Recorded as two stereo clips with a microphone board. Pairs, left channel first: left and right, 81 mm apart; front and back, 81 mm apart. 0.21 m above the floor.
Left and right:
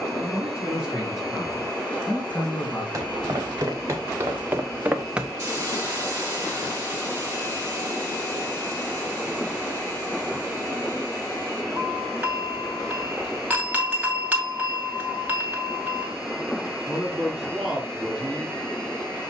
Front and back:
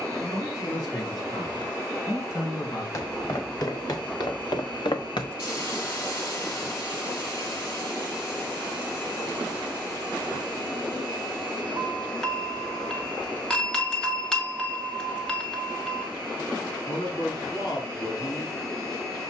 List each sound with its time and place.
0.2 s a man speaking: 25° right, 3 m; by 2.8 s 40° left, 2.5 m
2.9 s footsteps: 45° right, 2.5 m; by 5.3 s 10° right, 1.1 m
5.4 s a hiss: 35° right, 4 m
11.8 s a doorbell: 60° right, 2 m
16.9 s a man speaking: 10° right, 2.5 m